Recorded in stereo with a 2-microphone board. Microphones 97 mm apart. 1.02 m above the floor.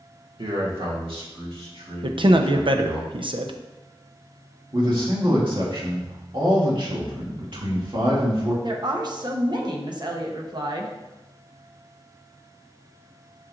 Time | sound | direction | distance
0.4 | a man speaking | 55° right (ahead or behind) | 1.4 m
2.0 | a man speaking | 60° right (ahead or behind) | 0.6 m
4.7 | a man speaking | 55° right (ahead or behind) | 2 m
8.6 | a woman speaking | 50° right (ahead or behind) | 0.9 m